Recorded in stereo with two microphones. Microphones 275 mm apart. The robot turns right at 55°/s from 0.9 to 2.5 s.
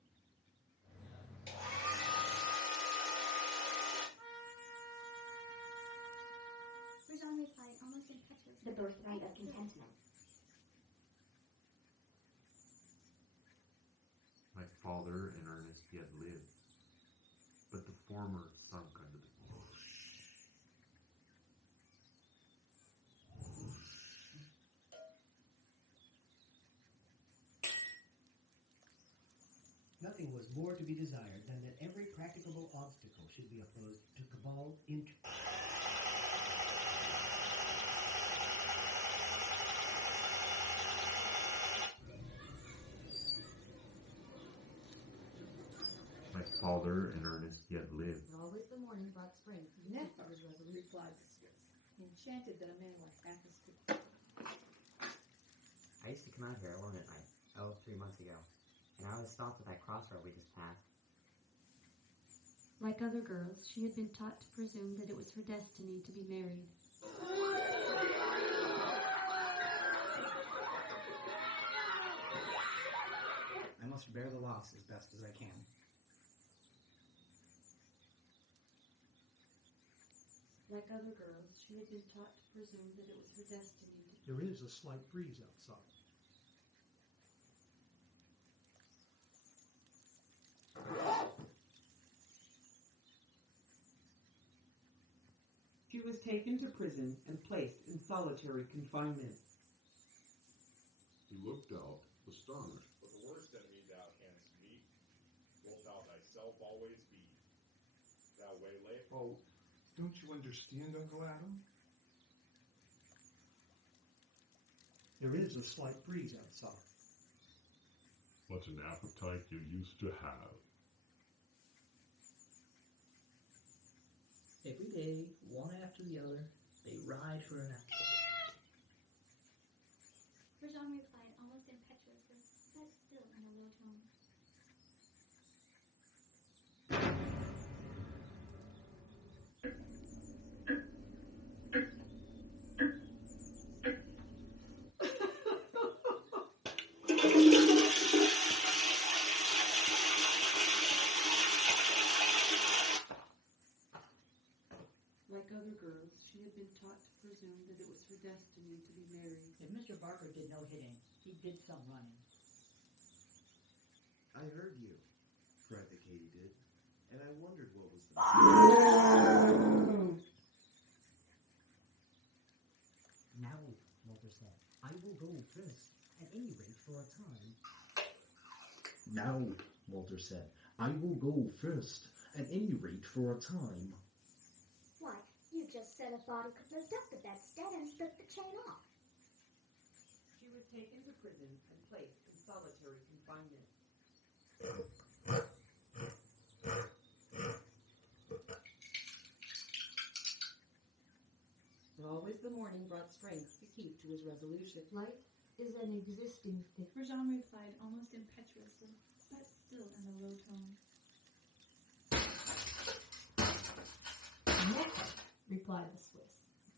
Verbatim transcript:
The birthright of contentment. My father and Ernest yet lived, but the former sunk under the floor. Nothing was more to be desired than that every practicable obstacle should be opposed to cabal inter... My father and Ernest yet lived. Always the morning about spring. Never, replied the smith. Enchanted that a man like Athos could... I used to come out here alone at night, oh, three months ago, and I always stopped at that crossroad we just passed. Like other girls, she had been taught to presume that it was her destiny to be married. I must bear the loss as best as I can. Like other girls, she had been taught to presume that it was her destiny. There is a slight breeze outside. She was taken to prison and placed in solitary confinement. He looked out, astonished. But the worst enemy thou canst meet, wilt thou thyself always be. Thou waylay. Oh, don't you understand, Uncle Adam? There is a slight breeze outside. What an appetite you used to have. Every day, one after the other, they ride for an hour. Rajan replied almost impetuously, but still in a low tone. Like other girls, she had been taught to presume that it was her destiny to be married. If Mister Barker did no hitting, he did some running. I heard you, cried the katydid, and I wondered what was the matter. Now, Walter said, I will go first, at any rate for a time. Now, Walter said, I will go first, at any rate for a time. Why, you just said a body could lift up the bedstead and strip the chain off. She was taken to prison and placed in solitary confinement. Always the morning brought strength to keep to his resolution. Life is an existing thing. Rajan replied almost impetuously, but still in a low tone. Never, replied the Swiss.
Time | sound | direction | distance
1.5 | a hair dryer | 125° right | 3 m
4.2 | a trumpet | 60° right (ahead or behind) | 3 m
7.1 | a woman speaking | 55° right (ahead or behind) | 1.9 m
8.6 | a woman speaking | 55° right (ahead or behind) | 4 m
14.5 | a man speaking | 10° right (ahead or behind) | 1.2 m
19.4 | a whoosh | 35° right (ahead or behind) | 1.2 m
24.9 | a cowbell | 20° right (ahead or behind) | 1.2 m
27.6 | a bell | 85° right | 2 m
30.0 | a man speaking | 35° right (ahead or behind) | 2.5 m
35.2 | sawing | 25° right (ahead or behind) | 1.6 m
42.0 | a squeak | 40° right (ahead or behind) | 1.5 m
46.3 | a man speaking | 10° left (ahead or behind) | 1.1 m
48.3 | a woman speaking | 15° left (ahead or behind) | 1.1 m
49.8 | a woman speaking | 50° right (ahead or behind) | 2.5 m
53.9 | footsteps | 35° right (ahead or behind) | 0.6 m
56.0 | a man speaking | 10° right (ahead or behind) | 1.7 m
62.8 | a woman speaking | 5° left (ahead or behind) | 1.2 m
67.0 | laughter | 20° right (ahead or behind) | 1.3 m
73.8 | a man speaking | 50° right (ahead or behind) | 2.5 m
80.7 | a woman speaking | 55° right (ahead or behind) | 3 m
84.3 | a man speaking | centre (ahead or behind) | 1.9 m
90.8 | a zipper | 20° left (ahead or behind) | 1.1 m
95.9 | a woman speaking | 25° right (ahead or behind) | 1.1 m
101.3 | a man speaking | 20° right (ahead or behind) | 1.2 m
103.0 | a man speaking | 50° right (ahead or behind) | 3.5 m
109.1 | a man speaking | 65° right (ahead or behind) | 3.5 m
115.2 | a man speaking | 65° right (ahead or behind) | 3 m
118.5 | a man speaking | 25° left (ahead or behind) | 1.1 m
124.6 | a man speaking | 45° right (ahead or behind) | 1.9 m
127.9 | a cat meowing | 40° left (ahead or behind) | 0.5 m
130.6 | a woman speaking | 40° right (ahead or behind) | 2.5 m
136.9 | an explosion | 40° right (ahead or behind) | 2 m
139.6 | ticking | 65° right (ahead or behind) | 3.5 m
145.0 | a giggle | 70° right (ahead or behind) | 2.5 m
146.7 | a toilet flushing | 30° right (ahead or behind) | 0.6 m
153.1 | footsteps | 75° right (ahead or behind) | 0.7 m
155.3 | a woman speaking | 35° right (ahead or behind) | 2 m
159.6 | a man speaking | 60° right (ahead or behind) | 2.5 m
164.3 | a man speaking | 40° right (ahead or behind) | 1.6 m
168.2 | a scream | 65° right (ahead or behind) | 4 m
173.3 | a man speaking | 5° left (ahead or behind) | 1.2 m
177.6 | chewing | 15° right (ahead or behind) | 0.9 m
179.1 | a man speaking | 5° left (ahead or behind) | 2 m
185.0 | a woman speaking | 35° right (ahead or behind) | 2 m
190.4 | a woman speaking | 60° right (ahead or behind) | 3 m
194.6 | sawing | 30° left (ahead or behind) | 0.6 m
198.7 | a crack | 40° right (ahead or behind) | 3 m
202.0 | a woman speaking | 45° right (ahead or behind) | 3.5 m
204.9 | a woman speaking | 15° left (ahead or behind) | 1.1 m
206.9 | a woman speaking | 40° right (ahead or behind) | 2.5 m
212.1 | breaking glass | 60° right (ahead or behind) | 3 m
214.6 | a woman speaking | 20° left (ahead or behind) | 1.1 m